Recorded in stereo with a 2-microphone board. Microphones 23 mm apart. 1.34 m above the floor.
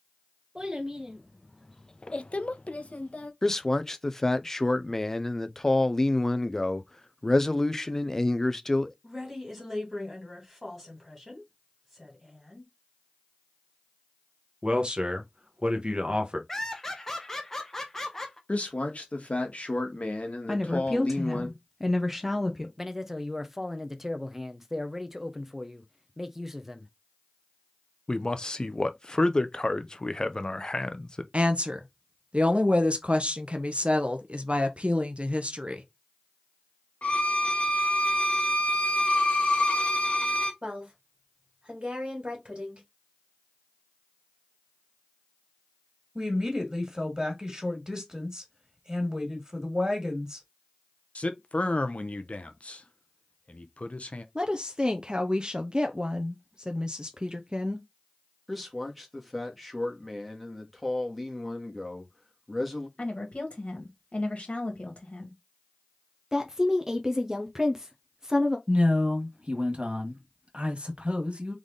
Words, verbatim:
Hola, miren, estamos presentando. Chris watched the fat, short man and the tall, lean one go, resolution and anger still. Reddy is laboring under a false impression, said Anne. Well, sir, what have you to offer? Chris watched the fat, short man and the I never tall, appealed to lean him. one. I never shall appeal. Benedetto, you are fallen into terrible hands. They are ready to open for you. Make use of them. We must see what further cards we have in our hands. Answer. The only way this question can be settled is by appealing to history. twelve. Hungarian bread pudding. We immediately fell back a short distance and waited for the wagons. Sit firm when you dance. And he put his hand. Let us think how we shall get one, said Missus Peterkin. Chris watched the fat, short man and the tall, lean one go, resolute. I never appealed to him. I never shall appeal to him. That seeming ape is a young prince, son of a... No, he went on. I suppose you...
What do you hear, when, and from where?
0.6 s a child speaking: 30° right (ahead or behind), 1.2 m; by 3.3 s 80° left, 1.2 m
3.4 s a man speaking: 15° left (ahead or behind), 0.5 m
9.0 s a woman speaking: 5° right (ahead or behind), 2.5 m
14.6 s a man speaking: 45° right (ahead or behind), 1.2 m
16.5 s laughter: 15° left (ahead or behind), 0.7 m
18.5 s a man speaking: 75° left (ahead or behind), 1.2 m
20.5 s a woman speaking: 10° right (ahead or behind), 0.8 m
22.8 s a man speaking: 15° right (ahead or behind), 0.8 m
28.1 s a man speaking: 35° left (ahead or behind), 0.6 m
31.3 s a woman speaking: 60° right (ahead or behind), 0.8 m
37.0 s a violin: 75° left (ahead or behind), 1.3 m
40.6 s a woman speaking: 60° right (ahead or behind), 2.5 m
46.1 s a woman speaking: 25° right (ahead or behind), 1.6 m
51.1 s a man speaking: 65° left (ahead or behind), 0.7 m
54.4 s a woman speaking: 40° right (ahead or behind), 0.5 m
58.5 s a man speaking: centre (ahead or behind), 1.7 m
63.0 s a woman speaking: 60° left (ahead or behind), 1.4 m
66.3 s a woman speaking: 25° right (ahead or behind), 0.7 m
68.7 s a man speaking: 55° right (ahead or behind), 1.4 m